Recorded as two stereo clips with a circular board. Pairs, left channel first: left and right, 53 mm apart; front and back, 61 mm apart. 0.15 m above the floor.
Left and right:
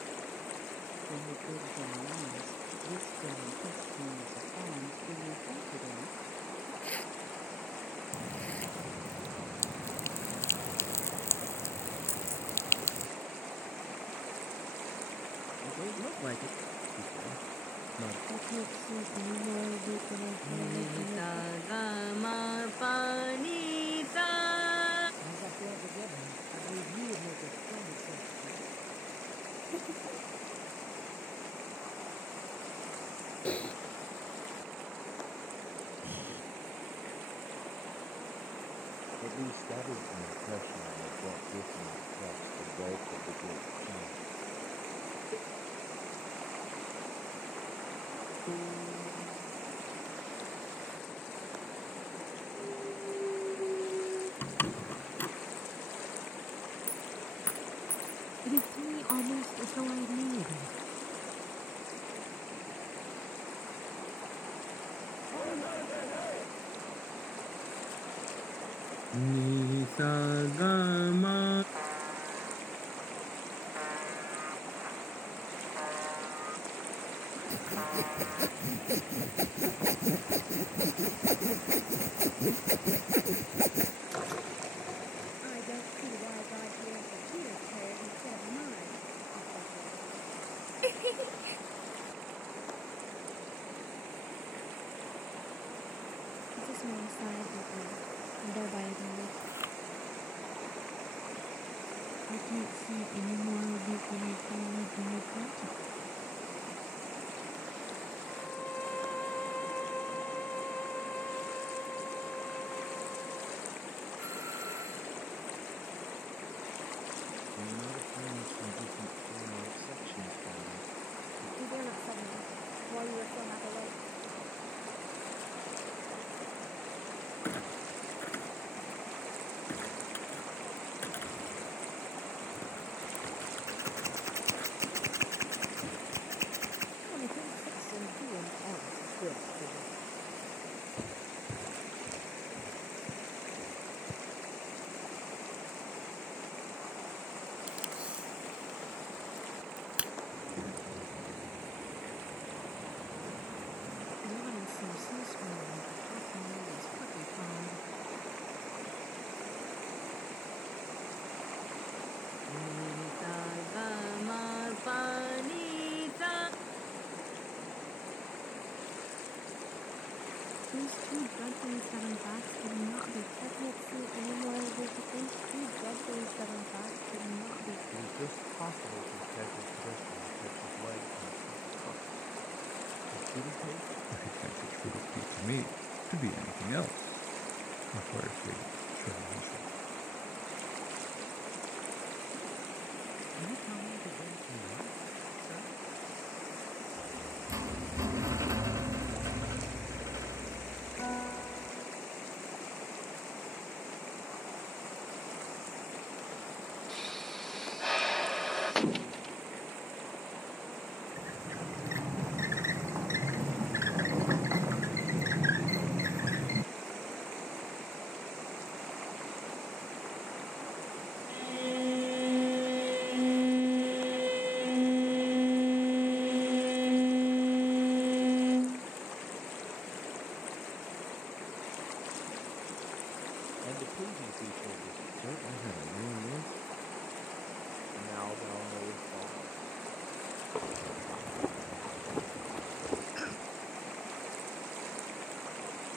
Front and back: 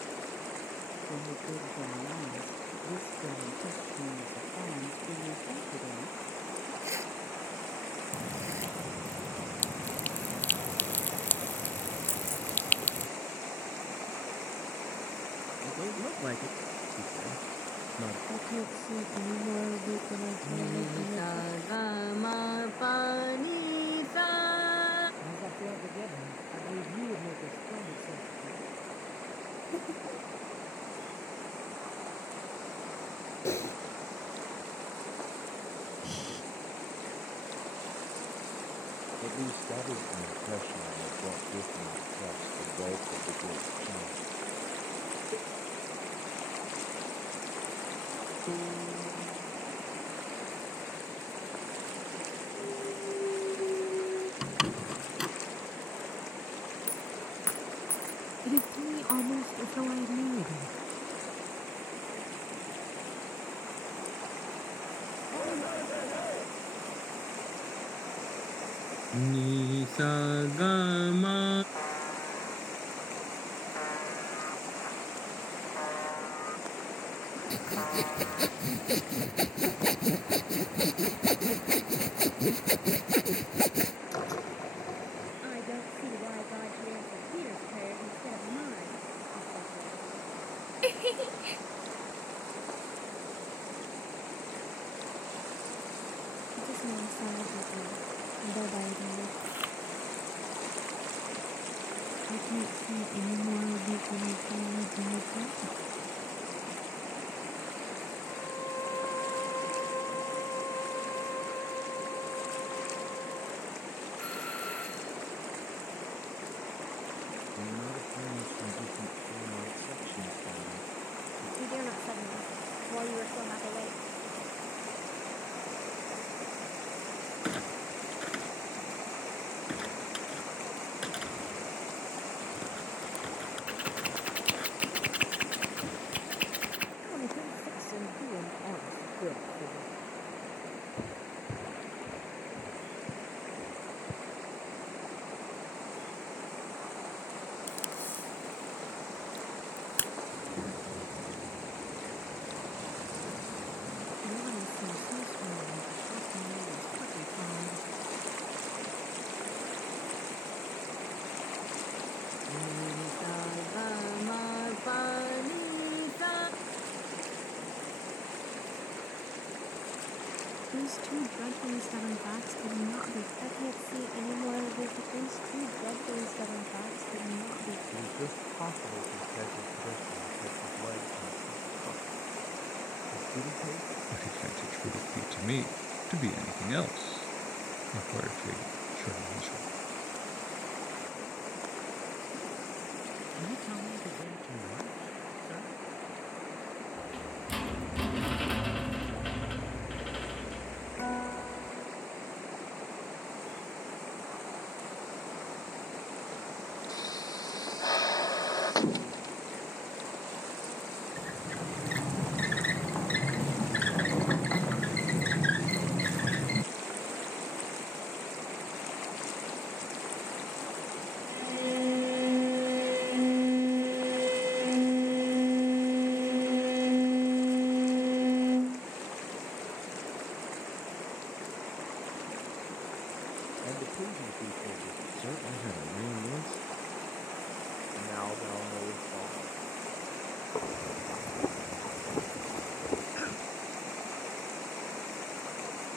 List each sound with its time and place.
1.1 s a woman speaking: 55° right
6.8 s keys jangling: 150° left
8.1 s dripping: 60° left
12.1 s a dropped coin: 130° right
15.6 s a man speaking: 125° left
18.3 s a woman speaking: 100° right
20.4 s singing: 15° left
25.2 s a man speaking: 110° right
29.6 s laughter: 40° right
33.5 s typing on a keyboard: 30° left
36.0 s breathing: 90° right
39.2 s a man speaking: 125° right
45.3 s a cowbell: 135° right
48.5 s a piano: 100° left
52.5 s a clunk: 15° left
54.4 s a door slam: 100° left
56.9 s a dropped coin: 50° left
58.5 s a woman speaking: 135° left
65.3 s a shout: 45° left
69.1 s singing: 80° left
71.7 s a buzzer: 40° right
77.5 s sawing: 85° right
84.1 s a drill: 5° left
85.4 s a woman speaking: 125° left
90.8 s a giggle: 120° right
96.6 s a woman speaking: 5° right
99.4 s chewing: 125° right
102.3 s a woman speaking: 15° right
108.3 s a violin: 30° left
114.2 s a doorbell: 70° right
117.6 s a man speaking: 140° right
121.6 s a woman speaking: 100° right
127.4 s a clunk: 105° left
133.7 s scissors: 115° right
137.0 s a woman speaking: 50° left
141.0 s footsteps: straight ahead; by 144.2 s 25° left
147.7 s tape being pulled: 35° right
150.3 s a child speaking: 100° right
154.2 s a woman speaking: 175° right
162.5 s singing: 15° right
170.7 s a woman speaking: 95° left
173.4 s a woman speaking: 95° right
175.1 s a woman speaking: 30° left
177.9 s a man speaking: 45° left
184.1 s a man speaking: 100° left
193.3 s a man speaking: 95° left
197.0 s a rattle: 90° right
201.0 s a guitar: 50° left
206.9 s a pop: 5° left
211.2 s a squeak: 65° right
221.3 s a violin: 140° right
233.6 s a man speaking: 20° left
235.2 s a man speaking: 70° left
238.0 s a man speaking: 85° right
240.6 s breathing: 10° left
243.2 s a cough: 5° right